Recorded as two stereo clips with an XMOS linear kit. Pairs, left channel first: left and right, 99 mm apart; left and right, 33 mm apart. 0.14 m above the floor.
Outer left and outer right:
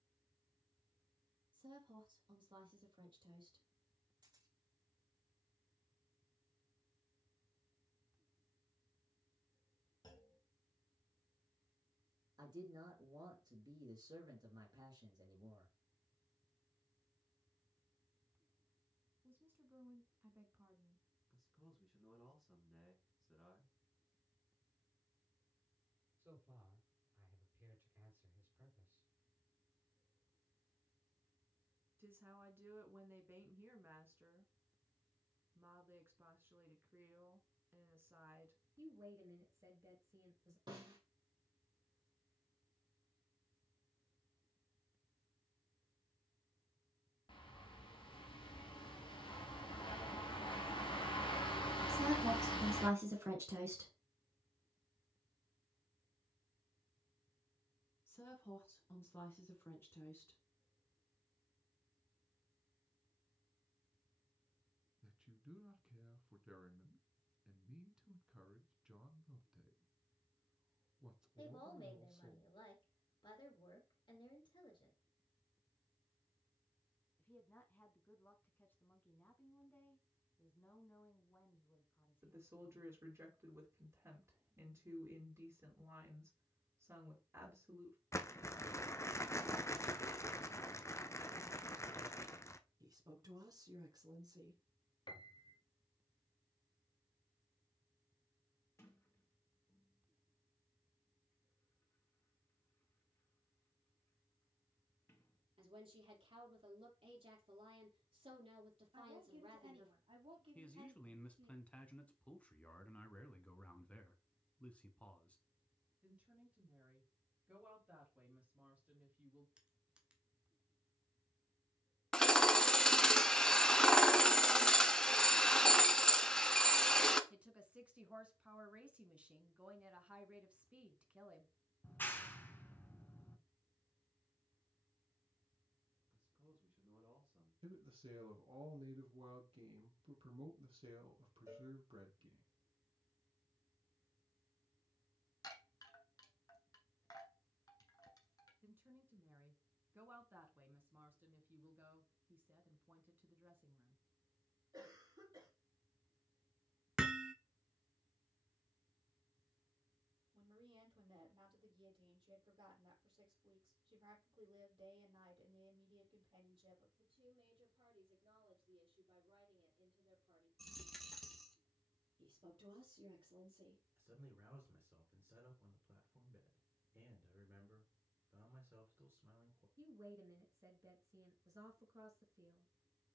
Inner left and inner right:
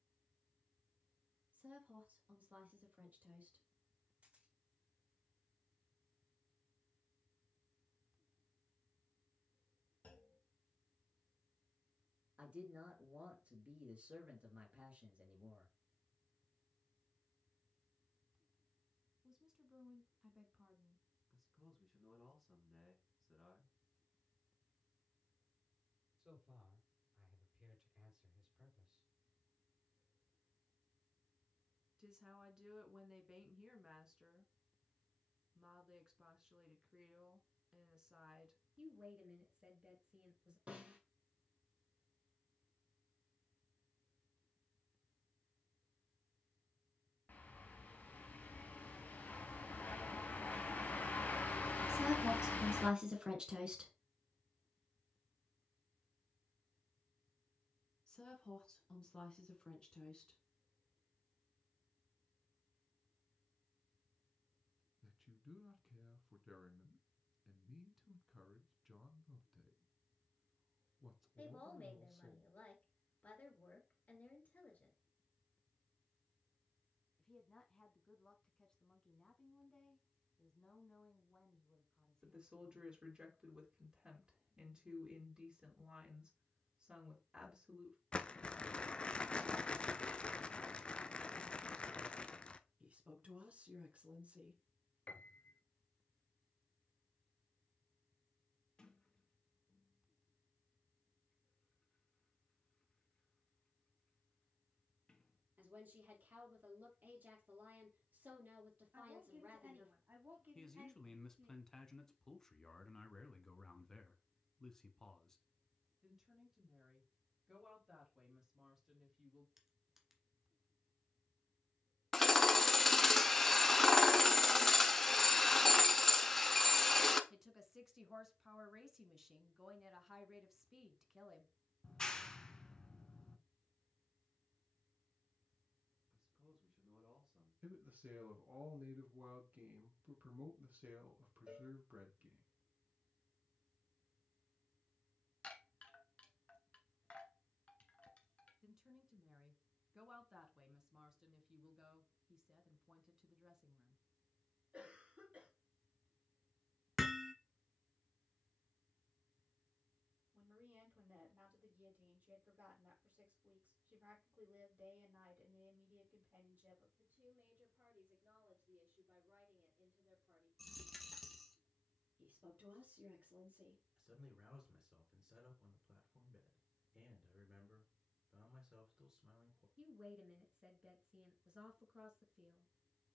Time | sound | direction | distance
1.5 | a woman speaking | 55° right (ahead or behind) | 2.5 m
4.2 | a camera shutter | 45° right (ahead or behind) | 5 m
10.0 | a clunk | 45° left (ahead or behind) | 2.5 m
12.4 | a man speaking | 45° right (ahead or behind) | 3 m
19.2 | a woman speaking | 20° right (ahead or behind) | 1.1 m
21.3 | a man speaking | 5° left (ahead or behind) | 1.7 m
26.2 | a man speaking | 20° right (ahead or behind) | 3.5 m
32.0 | a woman speaking | 20° right (ahead or behind) | 1.4 m
38.8 | a woman speaking | 35° right (ahead or behind) | 3 m
40.7 | a snare drum | 45° right (ahead or behind) | 4 m
47.3 | a bird | 60° left (ahead or behind) | 1.3 m
51.9 | a woman speaking | 25° right (ahead or behind) | 1.7 m
58.1 | a woman speaking | 25° left (ahead or behind) | 1.7 m
65.0 | a man speaking | 5° right (ahead or behind) | 1.3 m
71.4 | a woman speaking | 55° left (ahead or behind) | 2.5 m
77.2 | a woman speaking | 20° left (ahead or behind) | 1.1 m
82.2 | a woman speaking | 30° right (ahead or behind) | 2.5 m
88.1 | crumpling | 30° left (ahead or behind) | 0.6 m
92.8 | a woman speaking | 40° right (ahead or behind) | 1.5 m
95.1 | a piano | 55° left (ahead or behind) | 0.8 m
98.8 | a sliding door | 30° left (ahead or behind) | 2 m
105.6 | a woman speaking | 70° right (ahead or behind) | 4 m
108.9 | a woman speaking | 70° right (ahead or behind) | 4.5 m
110.5 | a man speaking | 15° left (ahead or behind) | 1.0 m
116.0 | a woman speaking | 15° right (ahead or behind) | 3.5 m
119.6 | crushing | 10° right (ahead or behind) | 1.3 m
122.1 | hammering | 10° left (ahead or behind) | 0.5 m
127.3 | a woman speaking | 10° right (ahead or behind) | 1.2 m
131.8 | a clap | 20° left (ahead or behind) | 0.9 m
136.1 | a man speaking | 25° right (ahead or behind) | 3 m
137.6 | a man speaking | 65° right (ahead or behind) | 3 m
141.5 | a cowbell | 30° right (ahead or behind) | 1.3 m
145.4 | a chime | 40° left (ahead or behind) | 1.3 m
148.6 | a woman speaking | 20° right (ahead or behind) | 1.6 m
154.7 | a cough | 40° right (ahead or behind) | 4.5 m
157.0 | hammering | 10° right (ahead or behind) | 0.7 m
160.3 | a woman speaking | 60° right (ahead or behind) | 4.5 m
167.0 | a woman speaking | 65° right (ahead or behind) | 4 m
170.6 | a dropped coin | 5° left (ahead or behind) | 1.3 m
172.2 | a woman speaking | 60° right (ahead or behind) | 3.5 m
174.0 | a man speaking | 25° right (ahead or behind) | 2 m
179.8 | a woman speaking | 35° right (ahead or behind) | 2 m